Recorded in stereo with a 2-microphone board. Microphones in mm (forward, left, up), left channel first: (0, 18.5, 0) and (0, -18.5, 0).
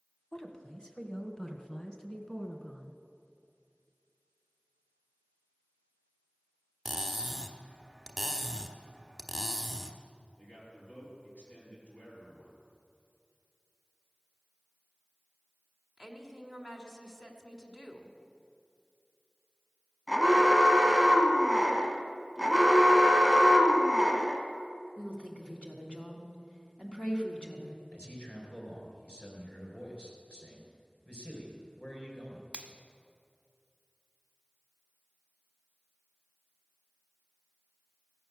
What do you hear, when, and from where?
0.3 s a woman speaking: 25° left (ahead or behind), 1.2 m; by 3.0 s 30° left (ahead or behind), 2.5 m
6.8 s cutlery clinking: 10° right (ahead or behind), 0.9 m
10.4 s a man speaking: 60° left (ahead or behind), 5.5 m
16.0 s a woman speaking: 15° left (ahead or behind), 1.8 m
20.1 s an alarm: 5° left (ahead or behind), 1.6 m
25.0 s a woman speaking: 30° left (ahead or behind), 2 m
27.9 s a man speaking: 50° left (ahead or behind), 4 m
32.5 s a finger snap: 30° right (ahead or behind), 1.1 m